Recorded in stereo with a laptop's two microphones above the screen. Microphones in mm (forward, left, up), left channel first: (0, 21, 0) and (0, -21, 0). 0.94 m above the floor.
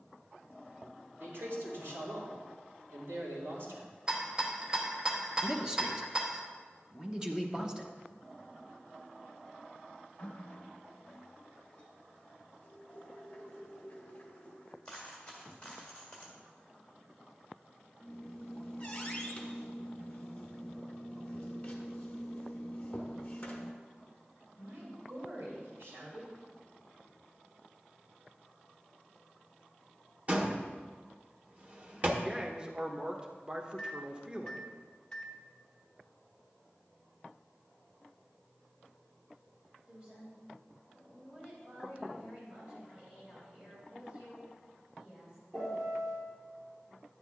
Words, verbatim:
They traced her to Chalon, and there they lost her. Middle Street? When did you leave Boston? Gangs are marked by fraternal feeling. Susan, would it bother you very much if I ate out here with you? Yes.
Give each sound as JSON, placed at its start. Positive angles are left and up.
{"t": 1.2, "sound": "a man speaking", "side_deg": -75, "distance_m": 3.0}
{"t": 4.1, "sound": "a rattle", "side_deg": -20, "distance_m": 1.0}
{"t": 5.4, "sound": "a man speaking", "side_deg": -20, "distance_m": 0.9}
{"t": 10.2, "sound": "a running tap", "side_deg": 30, "distance_m": 1.2}
{"t": 14.8, "sound": "a dropped coin", "side_deg": 20, "distance_m": 1.7}
{"t": 18.0, "sound": "a squeak", "side_deg": 25, "distance_m": 0.9}
{"t": 24.6, "sound": "a woman speaking", "side_deg": -70, "distance_m": 2.5}
{"t": 30.3, "sound": "a door slam", "side_deg": -35, "distance_m": 1.3}
{"t": 32.2, "sound": "a man speaking", "side_deg": -25, "distance_m": 1.0}
{"t": 33.8, "sound": "a microwave", "side_deg": 15, "distance_m": 0.8}
{"t": 39.9, "sound": "a woman speaking", "side_deg": -20, "distance_m": 4.5}
{"t": 45.5, "sound": "a piano", "side_deg": -5, "distance_m": 3.5}